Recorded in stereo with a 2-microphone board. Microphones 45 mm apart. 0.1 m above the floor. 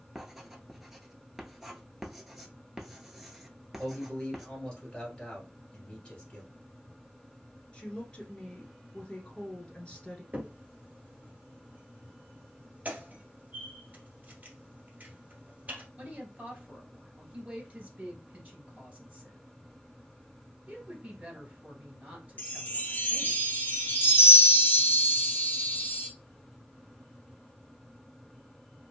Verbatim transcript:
Hoagie believed almost without doubt in Nietzsche's guilt. She looked at me with a cold and steady. When he had thought for a while, he waved his big pinching paws and said, "It would be better for me not to tell what I think."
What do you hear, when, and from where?
0.1 s writing: 5° right (ahead or behind), 0.6 m
3.8 s a man speaking: 20° left (ahead or behind), 2 m
7.7 s a woman speaking: 25° left (ahead or behind), 1.2 m
10.3 s a crack: 35° right (ahead or behind), 1.4 m
16.0 s a woman speaking: 30° right (ahead or behind), 1.7 m
22.4 s a chime: 45° left (ahead or behind), 1.0 m